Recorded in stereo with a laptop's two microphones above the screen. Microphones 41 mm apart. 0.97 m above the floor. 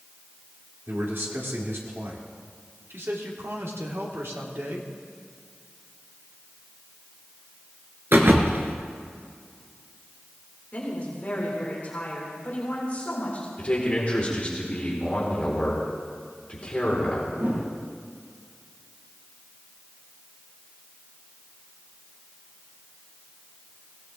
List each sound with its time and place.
0.9 s a man speaking: 75° right (ahead or behind), 3.5 m
2.9 s a man speaking: 80° right, 2.5 m
8.1 s a thud: 60° right (ahead or behind), 1.7 m
10.7 s a woman speaking: 35° left (ahead or behind), 3 m
13.6 s a man speaking: 25° left (ahead or behind), 2.5 m
17.3 s a whoosh: 65° right (ahead or behind), 6 m